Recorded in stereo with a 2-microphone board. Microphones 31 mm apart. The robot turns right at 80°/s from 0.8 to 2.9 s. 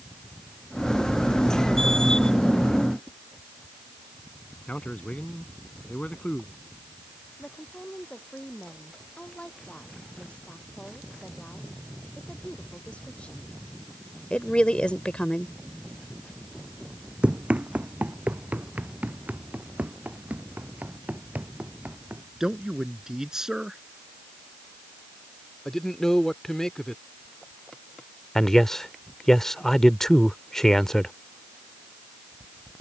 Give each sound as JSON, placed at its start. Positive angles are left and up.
{"t": 4.7, "sound": "a man speaking", "side_deg": 45}
{"t": 7.4, "sound": "a woman speaking", "side_deg": 40}
{"t": 14.3, "sound": "a woman speaking", "side_deg": 35}
{"t": 17.2, "sound": "running footsteps", "side_deg": -40}
{"t": 22.4, "sound": "a man speaking", "side_deg": -15}
{"t": 25.6, "sound": "a man speaking", "side_deg": 15}
{"t": 28.4, "sound": "a man speaking", "side_deg": 15}